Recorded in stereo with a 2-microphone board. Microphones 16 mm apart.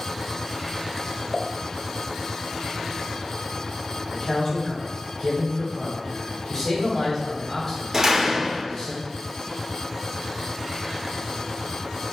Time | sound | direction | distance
1.3 | a pop | 25° right (ahead or behind) | 0.6 m
4.1 | a man speaking | 30° left (ahead or behind) | 1.8 m
7.9 | a door slam | 25° right (ahead or behind) | 0.5 m